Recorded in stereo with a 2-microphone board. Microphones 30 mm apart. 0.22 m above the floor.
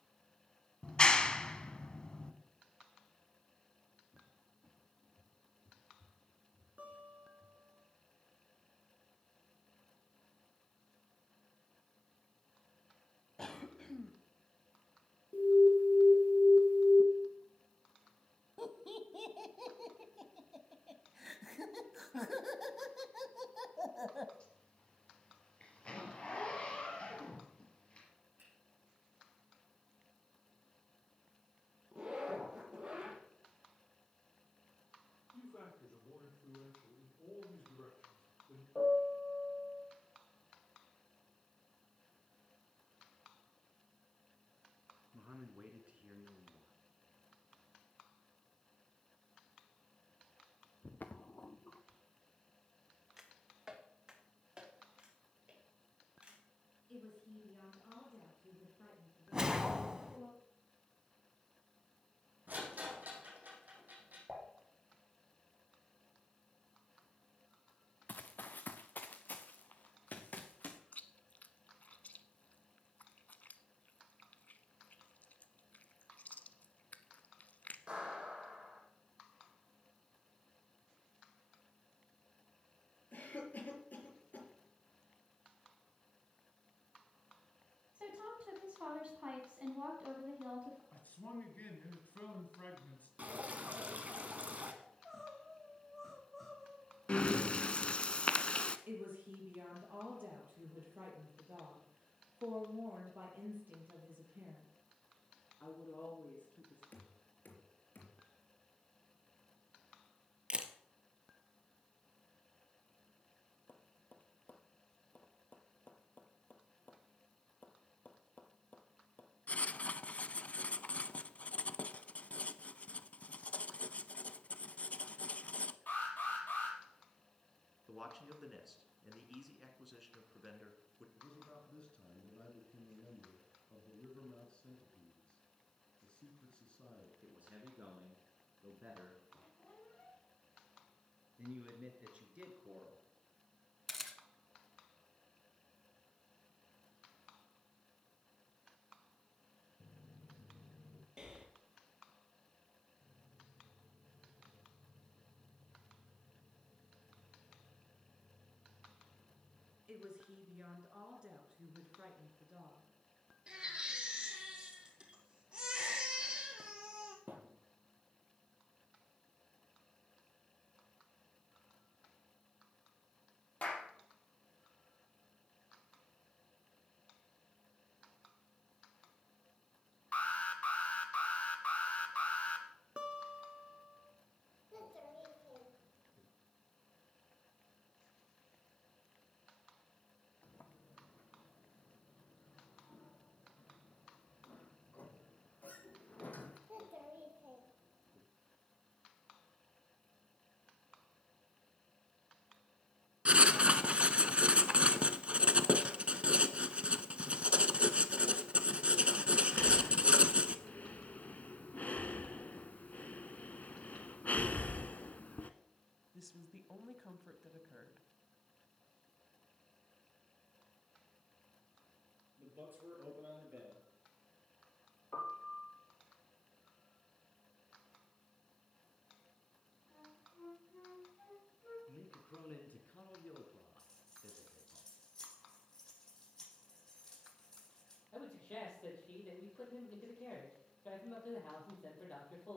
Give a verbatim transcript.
Muhammad waited to hear no more. It was he beyond all doubt who had frightened the girl. Father's pipes and walked over the hill to... I swung again and it fell in fragments. It was he beyond all doubt who had frightened the dog, forewarned by instinct of his appearance. I would always keep his... Watching of the nest and the easy acquisition of provender would... It was about this time that I became a member of the Rivermouth Centipedes, the secret society. It was heavy going, though better. Then you admit that you did quarrel. It was he beyond all doubt who had frightened the dog. This was the only comfort that occurred. The books were open on the bed. Nick had crawled into Carl Yellowclaw, as they call it. I would suggest, said she, that we put him into the carriage, drive him up to the house, and send for Doctor Fuller.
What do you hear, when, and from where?
0.8 s a clap: 30° left (ahead or behind), 1.2 m
4.1 s a cupboard door: 85° right, 7 m
6.8 s a guitar: 55° right (ahead or behind), 3 m
13.4 s a cough: 20° left (ahead or behind), 1.1 m
15.3 s an alarm: 55° left (ahead or behind), 1.1 m
18.6 s laughter: 5° right (ahead or behind), 1.3 m
24.4 s a zipper: 35° left (ahead or behind), 5 m
28.4 s a finger snap: 80° right, 8 m
31.9 s a zipper: 40° right (ahead or behind), 4.5 m
35.3 s a man speaking: 30° left (ahead or behind), 7 m
38.8 s a piano: 20° left (ahead or behind), 5 m
45.1 s a man speaking: 40° right (ahead or behind), 2 m
50.8 s footsteps: 85° left, 1.7 m; by 56.4 s 35° right (ahead or behind), 7 m
56.9 s a woman speaking: 20° left (ahead or behind), 3 m
59.3 s a whoosh: 25° right (ahead or behind), 1.4 m
62.5 s a rattle: 70° right (ahead or behind), 5 m
64.3 s dishes clattering: 35° right (ahead or behind), 8 m
68.1 s running footsteps: 65° left (ahead or behind), 1.2 m; by 70.8 s 55° left (ahead or behind), 3 m
70.9 s chewing: 60° left (ahead or behind), 0.8 m
77.9 s a clap: 40° right (ahead or behind), 7.5 m
83.1 s a cough: 65° left (ahead or behind), 4 m
88.0 s a woman speaking: 40° right (ahead or behind), 2 m
90.9 s a man speaking: 55° left (ahead or behind), 3.5 m
93.2 s dripping: 55° right (ahead or behind), 1.8 m
94.8 s crying: centre (ahead or behind), 3 m
97.1 s breathing: 40° left (ahead or behind), 0.7 m
98.9 s a woman speaking: 80° right, 5.5 m
105.6 s a woman speaking: 55° left (ahead or behind), 2.5 m
106.9 s knocking: 70° left (ahead or behind), 3.5 m
110.5 s a camera shutter: 30° right (ahead or behind), 1.4 m
113.7 s tapping: 65° left (ahead or behind), 1.6 m
119.5 s writing: 50° left (ahead or behind), 0.5 m
125.9 s an alarm: 75° left (ahead or behind), 5 m
127.9 s a man speaking: centre (ahead or behind), 2.5 m
131.2 s a man speaking: 30° left (ahead or behind), 3 m
137.2 s a man speaking: 55° right (ahead or behind), 2 m
139.3 s a squeak: 30° left (ahead or behind), 6 m
141.4 s a man speaking: 40° right (ahead or behind), 3 m
143.9 s a camera shutter: 5° left (ahead or behind), 1.8 m
149.8 s footsteps: 70° left (ahead or behind), 1.1 m; by 151.1 s 65° left (ahead or behind), 1.1 m
151.2 s breathing: 25° right (ahead or behind), 1.7 m
153.0 s footsteps: 60° right (ahead or behind), 5.5 m; by 159.8 s 85° right, 6 m
159.9 s a woman speaking: 35° right (ahead or behind), 3 m
163.5 s a baby crying: 35° right (ahead or behind), 2.5 m
167.3 s a thud: 80° right, 2 m
173.6 s a clap: 45° left (ahead or behind), 4.5 m
180.1 s an alarm: 45° left (ahead or behind), 1.8 m
183.0 s a guitar: 30° right (ahead or behind), 1.0 m
184.7 s a child speaking: 10° left (ahead or behind), 3 m
190.4 s a sliding door: 65° left (ahead or behind), 1.4 m
196.7 s a child speaking: 70° right (ahead or behind), 3 m
203.2 s writing: 45° right (ahead or behind), 0.7 m
209.6 s breathing: 60° left (ahead or behind), 0.8 m
216.1 s a woman speaking: centre (ahead or behind), 1.2 m
222.4 s a man speaking: 75° right (ahead or behind), 5 m
225.1 s a piano: 75° left (ahead or behind), 2.5 m
229.9 s a flute: 30° left (ahead or behind), 6 m
231.9 s a man speaking: 55° left (ahead or behind), 2.5 m
233.8 s keys jangling: 25° left (ahead or behind), 6.5 m
238.1 s a man speaking: 45° left (ahead or behind), 6 m